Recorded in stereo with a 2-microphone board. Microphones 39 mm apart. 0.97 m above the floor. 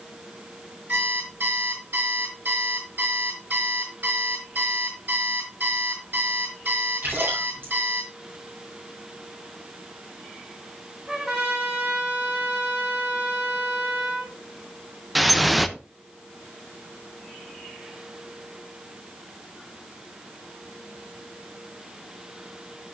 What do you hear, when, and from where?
0.9 s an alarm clock: 55° right (ahead or behind), 6.5 m
7.0 s a splash: 65° right (ahead or behind), 6 m
11.1 s a trumpet: 20° right (ahead or behind), 2.5 m
15.2 s dripping: centre (ahead or behind), 0.5 m